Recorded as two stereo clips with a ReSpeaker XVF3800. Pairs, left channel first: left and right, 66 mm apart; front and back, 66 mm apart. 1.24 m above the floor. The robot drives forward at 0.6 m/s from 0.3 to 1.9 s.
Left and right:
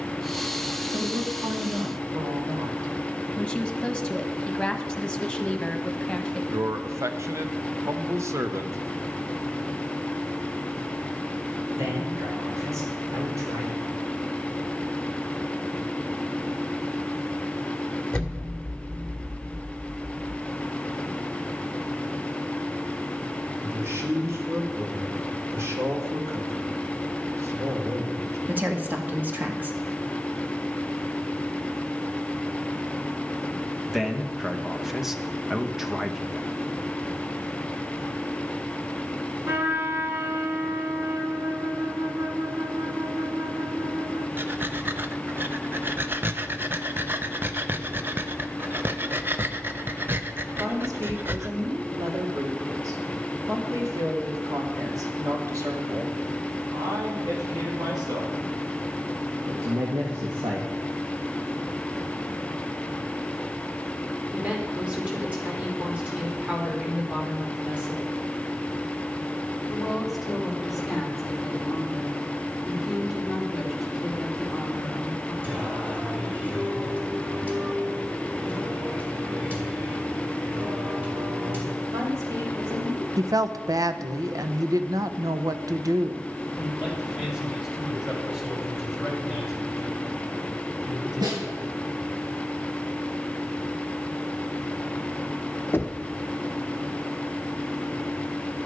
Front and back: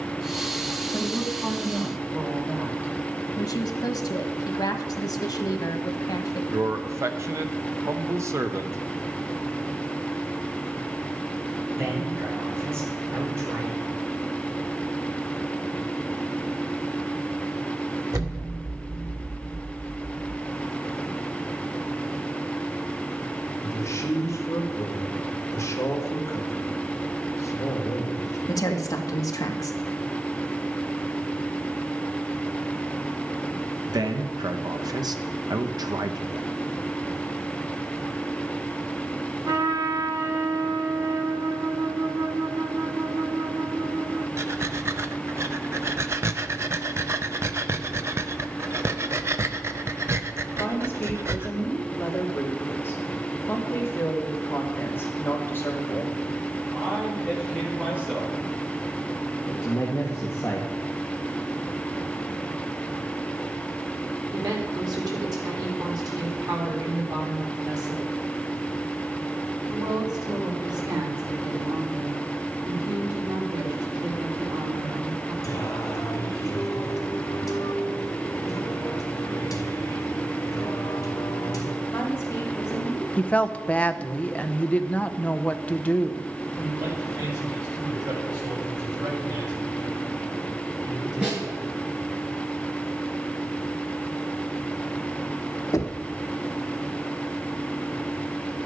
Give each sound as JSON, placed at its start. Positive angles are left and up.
{"t": 0.9, "sound": "a woman speaking", "azimuth_deg": -100, "distance_m": 2.0}
{"t": 3.4, "sound": "a woman speaking", "azimuth_deg": 10, "distance_m": 1.4}
{"t": 6.5, "sound": "a man speaking", "azimuth_deg": -135, "distance_m": 0.9}
{"t": 11.7, "sound": "a man speaking", "azimuth_deg": -130, "distance_m": 4.0}
{"t": 18.1, "sound": "an explosion", "azimuth_deg": 160, "distance_m": 2.0}
{"t": 23.6, "sound": "a man speaking", "azimuth_deg": -45, "distance_m": 1.8}
{"t": 28.5, "sound": "a woman speaking", "azimuth_deg": -30, "distance_m": 1.4}
{"t": 33.9, "sound": "a man speaking", "azimuth_deg": -175, "distance_m": 1.0}
{"t": 39.5, "sound": "a trumpet", "azimuth_deg": -145, "distance_m": 1.2}
{"t": 44.4, "sound": "breathing", "azimuth_deg": -140, "distance_m": 0.6}
{"t": 50.5, "sound": "a woman speaking", "azimuth_deg": -60, "distance_m": 2.5}
{"t": 56.7, "sound": "a man speaking", "azimuth_deg": -105, "distance_m": 5.5}
{"t": 59.5, "sound": "a man speaking", "azimuth_deg": -60, "distance_m": 1.5}
{"t": 64.3, "sound": "a woman speaking", "azimuth_deg": -160, "distance_m": 4.0}
{"t": 69.7, "sound": "a woman speaking", "azimuth_deg": 180, "distance_m": 3.0}
{"t": 75.4, "sound": "singing", "azimuth_deg": -30, "distance_m": 3.0}
{"t": 81.8, "sound": "a woman speaking", "azimuth_deg": -60, "distance_m": 3.0}
{"t": 83.2, "sound": "a woman speaking", "azimuth_deg": -70, "distance_m": 0.8}
{"t": 86.6, "sound": "a man speaking", "azimuth_deg": -170, "distance_m": 7.0}
{"t": 91.2, "sound": "a snare drum", "azimuth_deg": -105, "distance_m": 6.5}
{"t": 95.7, "sound": "knocking", "azimuth_deg": 30, "distance_m": 0.7}